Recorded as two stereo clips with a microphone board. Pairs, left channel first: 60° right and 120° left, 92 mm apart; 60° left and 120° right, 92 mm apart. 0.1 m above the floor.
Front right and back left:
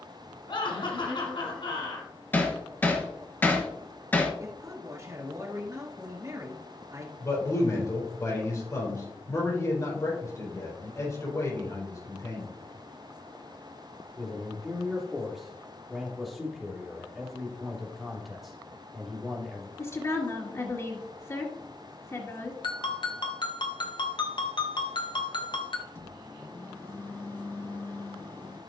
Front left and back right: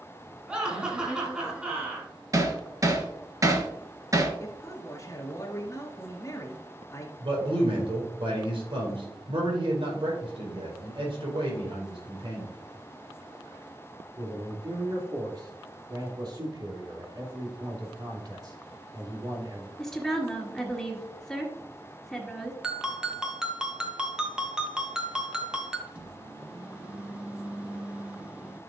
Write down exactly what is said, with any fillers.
Pugwash had a watery mouth when he married, I... But Bluemantle, biting his thumbs, murmured he had not breakfasted yet, and edged away behind his companion. With an inferior force, Grant was superior at every point of contest, and he won every... Mister Brownlow, I believe, sir, said Rose.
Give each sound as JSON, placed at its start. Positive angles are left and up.
{"t": 0.5, "sound": "laughter", "azimuth_deg": -45, "distance_m": 4.5}
{"t": 2.3, "sound": "hammering", "azimuth_deg": -115, "distance_m": 1.4}
{"t": 4.4, "sound": "a man speaking", "azimuth_deg": 90, "distance_m": 2.0}
{"t": 7.2, "sound": "a man speaking", "azimuth_deg": -110, "distance_m": 4.5}
{"t": 14.2, "sound": "a man speaking", "azimuth_deg": -150, "distance_m": 3.0}
{"t": 19.8, "sound": "a woman speaking", "azimuth_deg": -20, "distance_m": 2.0}
{"t": 22.6, "sound": "a ringtone", "azimuth_deg": -40, "distance_m": 1.1}
{"t": 25.9, "sound": "a microwave", "azimuth_deg": -65, "distance_m": 1.2}